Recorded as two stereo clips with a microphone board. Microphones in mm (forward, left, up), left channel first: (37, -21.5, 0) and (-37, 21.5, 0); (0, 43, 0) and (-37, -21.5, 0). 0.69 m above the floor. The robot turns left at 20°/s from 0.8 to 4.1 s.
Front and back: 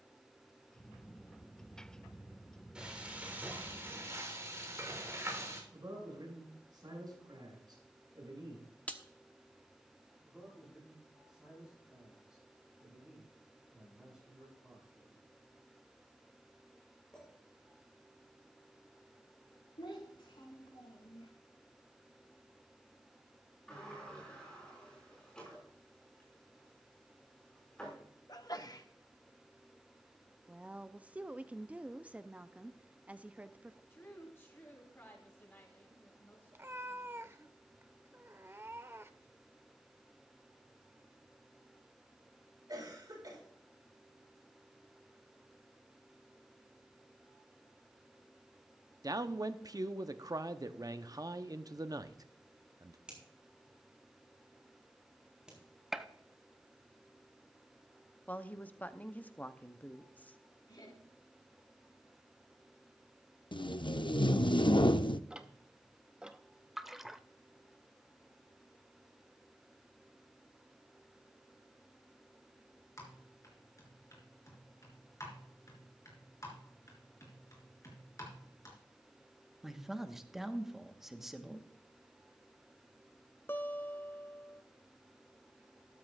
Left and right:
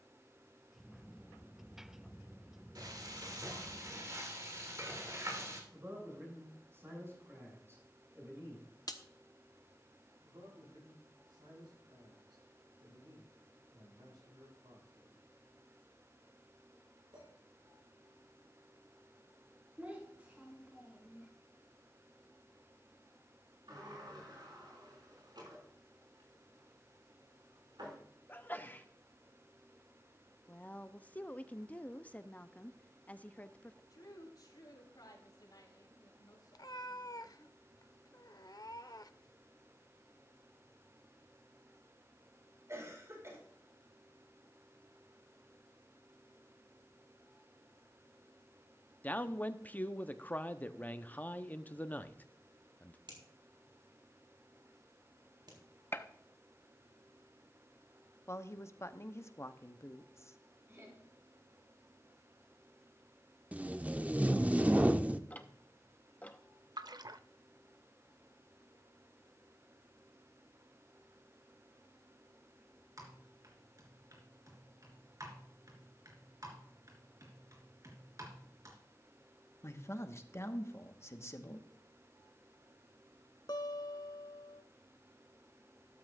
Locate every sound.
2.8 s frying: 130° right, 3 m; by 5.6 s 160° right, 3 m
5.7 s a man speaking: 175° right, 6.5 m
8.9 s a crack: 40° left, 1.0 m
10.2 s a man speaking: 130° right, 7.5 m
17.1 s a clink: 115° right, 7 m
19.8 s a child speaking: 50° right, 5 m
23.7 s a sliding door: 110° right, 5.5 m
28.3 s a sneeze: straight ahead, 1.2 m
30.5 s a woman speaking: 100° left, 0.5 m
33.9 s a woman speaking: 30° left, 4 m
36.5 s a cat meowing: 90° left, 0.7 m
42.7 s a cough: 170° right, 4 m
49.0 s a man speaking: 120° left, 0.7 m
53.1 s a finger snap: 130° right, 4 m
55.9 s a gunshot: 65° left, 0.7 m
58.3 s a woman speaking: 30° left, 0.7 m
60.7 s laughter: 70° right, 5 m
63.5 s tape being pulled: 50° right, 0.5 m
65.3 s ticking: 85° left, 0.8 m
66.8 s a splash: 125° right, 0.6 m
73.0 s typing on a keyboard: 80° right, 3.5 m
79.6 s a man speaking: 65° left, 1.1 m
83.5 s a guitar: 35° left, 0.9 m